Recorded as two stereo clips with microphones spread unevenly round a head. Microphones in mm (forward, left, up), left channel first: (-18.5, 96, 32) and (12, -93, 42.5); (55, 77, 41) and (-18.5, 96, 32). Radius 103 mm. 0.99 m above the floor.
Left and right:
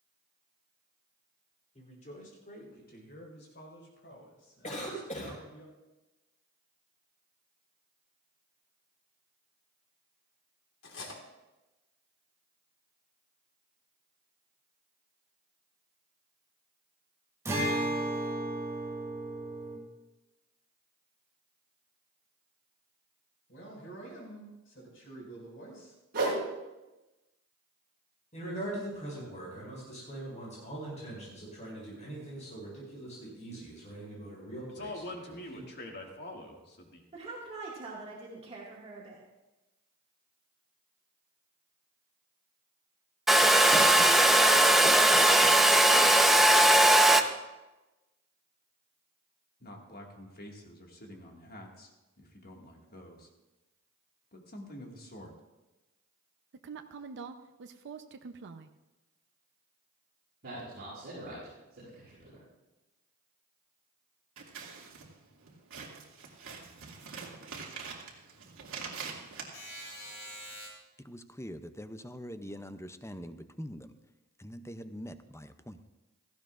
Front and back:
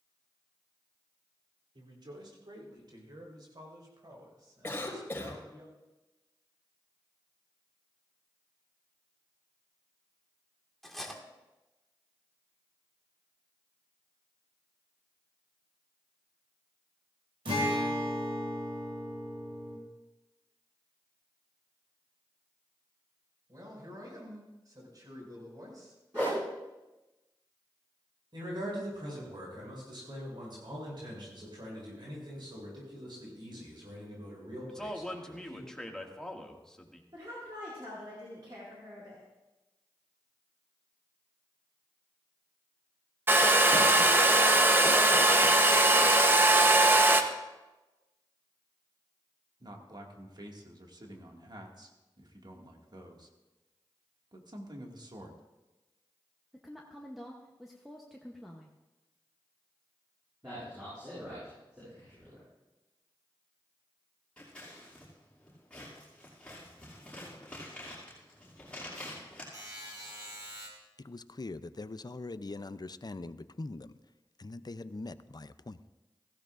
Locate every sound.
1.8 s a man speaking: 160° left, 3 m; by 5.6 s 125° left, 7 m
4.6 s a cough: 45° left, 4.5 m
10.8 s cutlery clinking: 75° left, 1.9 m
17.4 s a guitar: 155° right, 2.5 m
23.5 s a man speaking: 130° left, 6 m
26.1 s a whoosh: 125° right, 5.5 m
28.3 s a man speaking: 155° left, 5.5 m
34.7 s a man speaking: 70° left, 2.0 m
37.1 s a woman speaking: 140° right, 2 m
43.3 s a hair dryer: 175° right, 0.8 m
49.6 s a man speaking: 140° left, 2 m
56.5 s a woman speaking: 110° right, 0.7 m
60.4 s a man speaking: 125° right, 8 m
64.4 s scissors: 95° right, 2.5 m
69.5 s a buzzer: 125° left, 8 m
71.0 s a man speaking: 25° left, 0.5 m